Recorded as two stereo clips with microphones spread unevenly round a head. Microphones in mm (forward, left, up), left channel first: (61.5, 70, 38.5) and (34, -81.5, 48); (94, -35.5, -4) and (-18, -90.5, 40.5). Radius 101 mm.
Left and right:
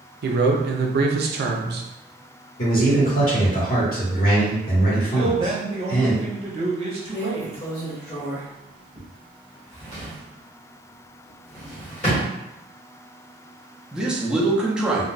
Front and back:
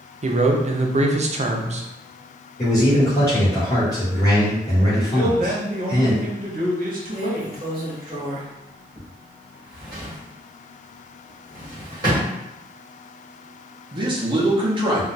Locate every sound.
0.2 s a man speaking: 110° right, 0.6 m
2.6 s a man speaking: 80° left, 1.4 m
5.1 s a man speaking: 150° right, 0.9 m
7.1 s a drawer: 135° left, 1.6 m
13.9 s a man speaking: 175° left, 0.7 m